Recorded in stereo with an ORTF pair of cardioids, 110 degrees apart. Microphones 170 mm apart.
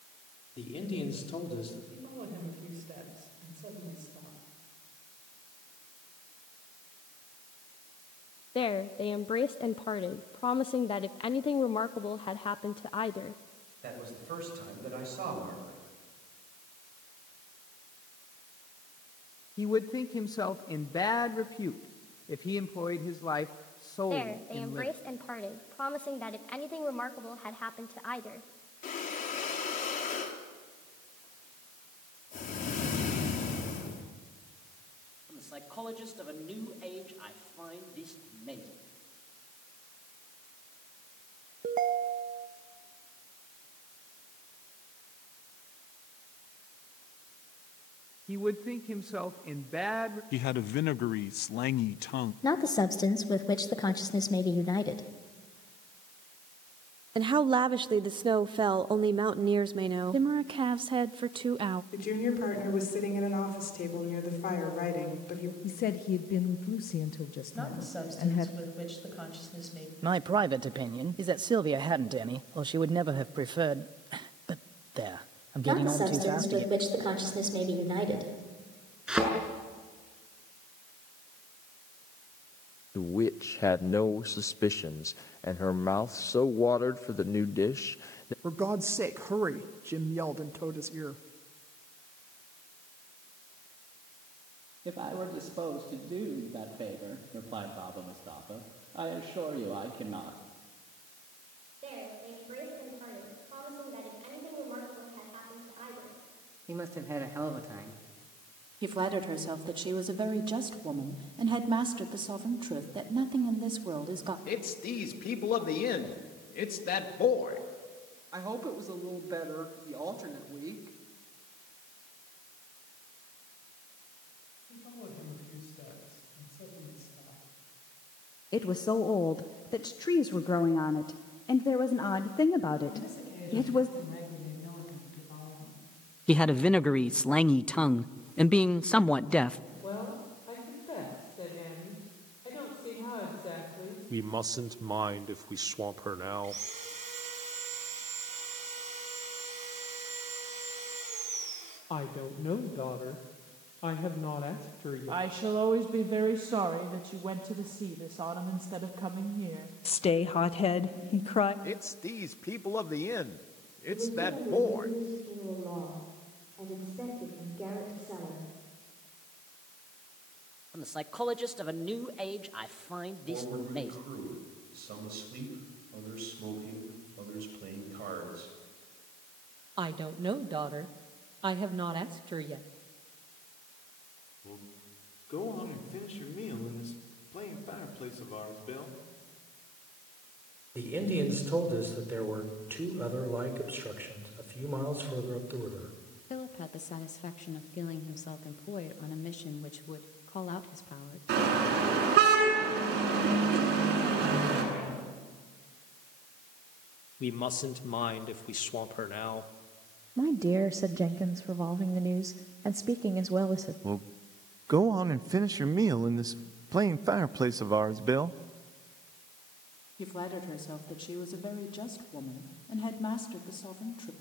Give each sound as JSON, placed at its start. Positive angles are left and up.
{"t": 0.6, "sound": "a man speaking", "azimuth_deg": 35, "distance_m": 4.0}
{"t": 1.9, "sound": "a woman speaking", "azimuth_deg": -50, "distance_m": 8.5}
{"t": 8.6, "sound": "a woman speaking", "azimuth_deg": 30, "distance_m": 0.7}
{"t": 13.8, "sound": "a man speaking", "azimuth_deg": -55, "distance_m": 8.0}
{"t": 19.6, "sound": "a man speaking", "azimuth_deg": 20, "distance_m": 0.9}
{"t": 24.1, "sound": "a woman speaking", "azimuth_deg": 5, "distance_m": 1.7}
{"t": 28.8, "sound": "breathing", "azimuth_deg": 50, "distance_m": 4.0}
{"t": 35.3, "sound": "a man speaking", "azimuth_deg": -5, "distance_m": 4.0}
{"t": 41.6, "sound": "a ringtone", "azimuth_deg": -50, "distance_m": 1.4}
{"t": 48.3, "sound": "a man speaking", "azimuth_deg": -5, "distance_m": 0.9}
{"t": 50.3, "sound": "a man speaking", "azimuth_deg": 65, "distance_m": 0.6}
{"t": 52.4, "sound": "a woman speaking", "azimuth_deg": 20, "distance_m": 1.6}
{"t": 57.1, "sound": "a woman speaking", "azimuth_deg": -25, "distance_m": 0.7}
{"t": 60.1, "sound": "a woman speaking", "azimuth_deg": -30, "distance_m": 0.7}
{"t": 61.9, "sound": "a woman speaking", "azimuth_deg": 55, "distance_m": 5.5}
{"t": 65.6, "sound": "a woman speaking", "azimuth_deg": 60, "distance_m": 1.3}
{"t": 67.5, "sound": "a woman speaking", "azimuth_deg": 0, "distance_m": 7.5}
{"t": 70.0, "sound": "a man speaking", "azimuth_deg": -25, "distance_m": 0.6}
{"t": 75.7, "sound": "a woman speaking", "azimuth_deg": -25, "distance_m": 5.0}
{"t": 79.1, "sound": "a thud", "azimuth_deg": -5, "distance_m": 6.5}
{"t": 83.0, "sound": "a man speaking", "azimuth_deg": 15, "distance_m": 0.6}
{"t": 88.4, "sound": "a woman speaking", "azimuth_deg": -15, "distance_m": 1.1}
{"t": 94.8, "sound": "a man speaking", "azimuth_deg": -30, "distance_m": 2.5}
{"t": 101.8, "sound": "a woman speaking", "azimuth_deg": -40, "distance_m": 6.5}
{"t": 106.7, "sound": "a man speaking", "azimuth_deg": -15, "distance_m": 2.5}
{"t": 108.8, "sound": "a woman speaking", "azimuth_deg": -30, "distance_m": 2.5}
{"t": 114.5, "sound": "a man speaking", "azimuth_deg": 55, "distance_m": 3.0}
{"t": 118.3, "sound": "a woman speaking", "azimuth_deg": -20, "distance_m": 3.5}
{"t": 124.7, "sound": "a woman speaking", "azimuth_deg": 60, "distance_m": 9.5}
{"t": 128.5, "sound": "a woman speaking", "azimuth_deg": 20, "distance_m": 1.1}
{"t": 132.9, "sound": "a woman speaking", "azimuth_deg": 65, "distance_m": 10.0}
{"t": 136.3, "sound": "a man speaking", "azimuth_deg": 5, "distance_m": 0.6}
{"t": 139.8, "sound": "a woman speaking", "azimuth_deg": 30, "distance_m": 5.5}
{"t": 144.1, "sound": "a man speaking", "azimuth_deg": -20, "distance_m": 1.0}
{"t": 146.4, "sound": "sawing", "azimuth_deg": -40, "distance_m": 5.5}
{"t": 151.9, "sound": "a woman speaking", "azimuth_deg": 35, "distance_m": 1.8}
{"t": 155.1, "sound": "a woman speaking", "azimuth_deg": -30, "distance_m": 1.9}
{"t": 159.8, "sound": "a woman speaking", "azimuth_deg": 35, "distance_m": 1.3}
{"t": 161.6, "sound": "a man speaking", "azimuth_deg": 15, "distance_m": 1.1}
{"t": 163.9, "sound": "a woman speaking", "azimuth_deg": -5, "distance_m": 6.0}
{"t": 170.7, "sound": "a man speaking", "azimuth_deg": -5, "distance_m": 1.4}
{"t": 173.3, "sound": "a man speaking", "azimuth_deg": -60, "distance_m": 7.5}
{"t": 179.8, "sound": "a woman speaking", "azimuth_deg": -30, "distance_m": 1.4}
{"t": 184.4, "sound": "a man speaking", "azimuth_deg": 40, "distance_m": 4.5}
{"t": 190.8, "sound": "a man speaking", "azimuth_deg": -10, "distance_m": 5.5}
{"t": 196.3, "sound": "a woman speaking", "azimuth_deg": 40, "distance_m": 1.9}
{"t": 201.3, "sound": "a car horn", "azimuth_deg": -70, "distance_m": 9.5}
{"t": 207.2, "sound": "a man speaking", "azimuth_deg": 50, "distance_m": 1.6}
{"t": 210.2, "sound": "a woman speaking", "azimuth_deg": -20, "distance_m": 0.9}
{"t": 213.8, "sound": "a man speaking", "azimuth_deg": -20, "distance_m": 0.7}
{"t": 220.0, "sound": "a woman speaking", "azimuth_deg": 30, "distance_m": 2.5}